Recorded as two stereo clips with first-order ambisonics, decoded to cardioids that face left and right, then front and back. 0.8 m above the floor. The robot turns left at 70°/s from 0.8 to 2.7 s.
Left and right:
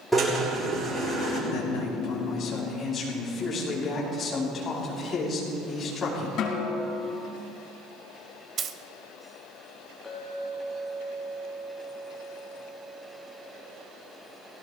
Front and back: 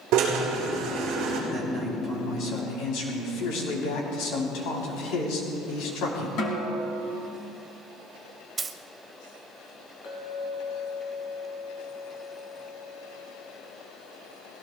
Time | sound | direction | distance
0.1 | a drill | 175° left | 5.5 m
1.5 | a man speaking | 110° left | 6 m
6.4 | a snare drum | 40° left | 5 m
8.6 | a dropped coin | 120° right | 0.6 m
10.0 | a clink | 5° left | 4.5 m